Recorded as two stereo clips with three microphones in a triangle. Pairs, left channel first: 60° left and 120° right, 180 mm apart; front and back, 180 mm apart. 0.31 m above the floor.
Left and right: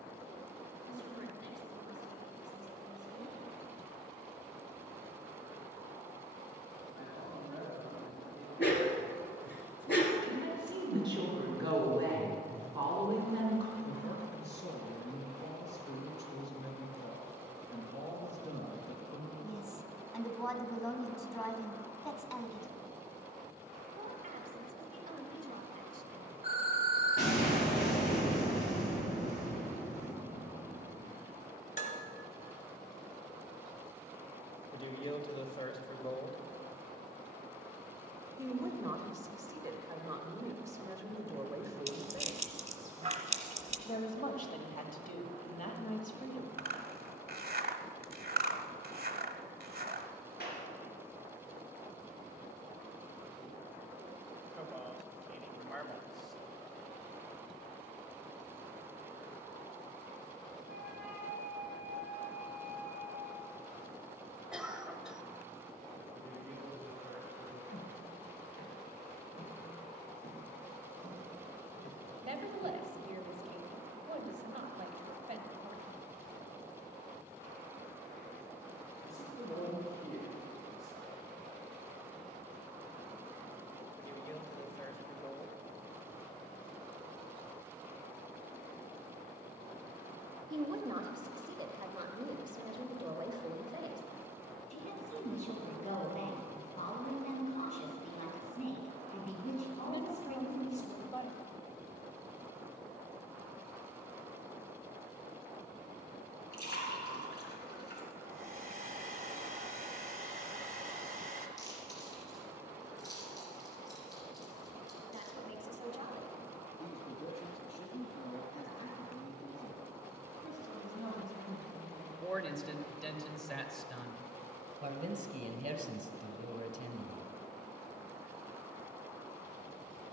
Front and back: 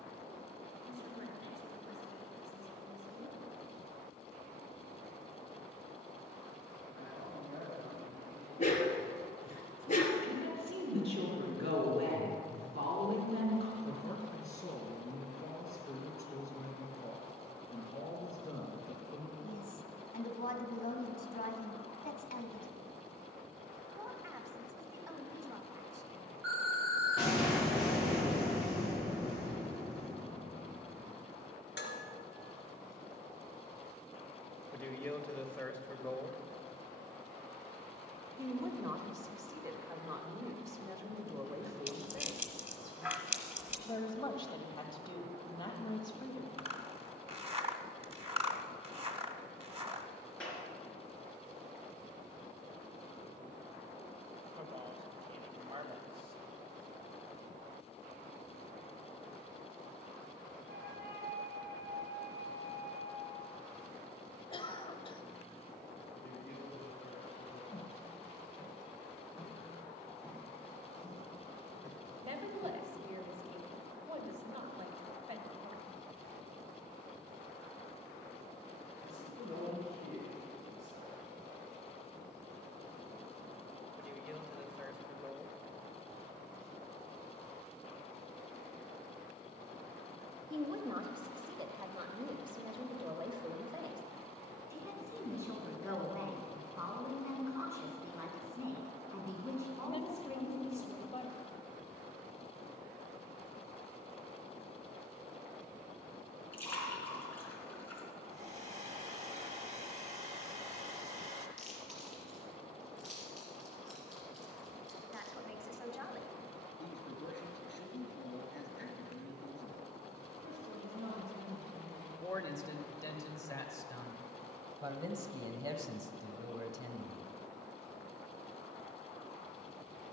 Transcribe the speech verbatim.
And I've seen the children go away, following them. The heart and soul remain crossed for each was waiting for, and all is done at the foot. Yes, and the boy the belongings driving, that's Elliot. Your absence is the only drawback. Would you yield to the thirst for gold? He would not have succeeded had not Newt measured the doorway full in space. There was much that he had to do in that night's freedom. About eating marbles. Nevertheless, dear Miss Katie, one does not like to offend the party. This is the old kid. Would you yield to the thirst for gold? He would not have succeeded had not Newt measured the doorway full in face. He had seen the children go away, following them cautiously like a snake, and bewitched all the springs with butter. That's what makes it so jolly. These projections shouldn't fall as accurately as For an instant, Denton sat stunned. Parlinsky and Hersenstein were attending.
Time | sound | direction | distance
0.8 | a woman speaking | 175° left | 4 m
6.9 | a man speaking | 165° left | 4.5 m
8.6 | a dog barking | 50° left | 3 m
10.2 | a woman speaking | straight behind | 4 m
13.8 | a man speaking | 70° left | 4 m
19.4 | a woman speaking | 10° right | 1.5 m
23.9 | a woman speaking | 115° right | 1.2 m
26.4 | an explosion | 95° left | 5.5 m
31.8 | dishes clattering | 15° left | 2.5 m
34.7 | a man speaking | 70° left | 1.2 m
38.4 | a woman speaking | 150° right | 1.2 m
41.9 | a rattle | 110° right | 1.2 m
43.9 | a woman speaking | 60° left | 1.7 m
46.6 | a zipper | 130° right | 0.8 m
50.4 | a clap | 85° left | 4 m
54.5 | a man speaking | 150° left | 1.2 m
60.6 | a flute | 155° left | 3 m
64.5 | a cough | 35° right | 1.0 m
66.1 | a man speaking | 40° left | 2.5 m
67.7 | footsteps | 70° left | 2.5 m
72.2 | a woman speaking | 150° right | 1.4 m
79.0 | a man speaking | 130° left | 5.5 m
84.0 | a man speaking | 105° left | 0.9 m
90.5 | a woman speaking | 155° right | 0.9 m
94.7 | a woman speaking | 105° left | 3.5 m
99.8 | a woman speaking | 20° left | 1.1 m
106.5 | a splash | 80° left | 3 m
108.3 | a hair dryer | 145° right | 1.5 m
111.6 | chewing | 130° left | 4 m
115.1 | a woman speaking | 110° right | 1.4 m
116.8 | a man speaking | 5° left | 3 m
120.4 | a woman speaking | 155° left | 5.5 m
122.2 | a man speaking | 20° right | 1.0 m
124.8 | a man speaking | 120° right | 1.2 m